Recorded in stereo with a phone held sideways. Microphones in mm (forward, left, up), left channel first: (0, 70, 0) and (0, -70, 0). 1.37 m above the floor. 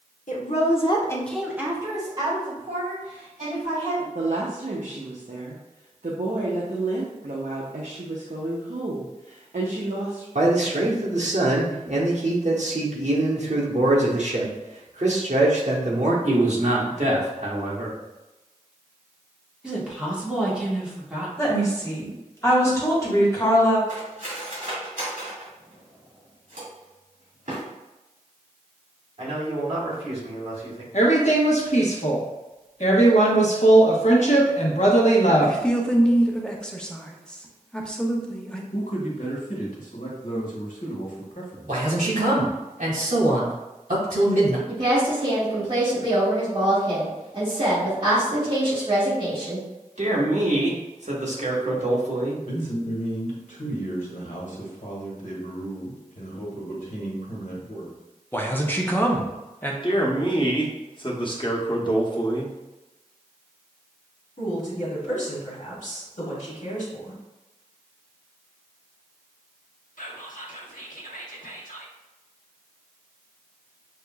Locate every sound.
0.3 s a woman speaking: 70° left (ahead or behind), 1.2 m; by 4.0 s 50° right (ahead or behind), 3.5 m
4.2 s a woman speaking: 65° right (ahead or behind), 0.7 m
10.3 s a man speaking: 60° right (ahead or behind), 1.1 m
16.2 s a man speaking: 55° right (ahead or behind), 1.3 m
19.6 s a woman speaking: 10° right (ahead or behind), 1.4 m
21.4 s a woman speaking: 20° left (ahead or behind), 1.5 m
23.9 s cutlery clinking: 65° right (ahead or behind), 2 m
29.2 s a man speaking: 45° right (ahead or behind), 1.9 m
30.9 s a woman speaking: 60° left (ahead or behind), 1.1 m
35.4 s a woman speaking: 5° left (ahead or behind), 0.7 m
38.7 s a man speaking: 80° left, 1.5 m
41.7 s a man speaking: 70° right (ahead or behind), 1.7 m
44.7 s a woman speaking: 35° right (ahead or behind), 1.9 m
50.0 s a man speaking: 60° right (ahead or behind), 1.2 m
52.5 s a man speaking: 70° left (ahead or behind), 1.7 m
58.3 s a man speaking: 15° left (ahead or behind), 0.7 m
59.8 s a man speaking: 35° left (ahead or behind), 0.9 m
64.4 s a woman speaking: 70° left (ahead or behind), 1.2 m
70.0 s whispering: 80° left, 1.0 m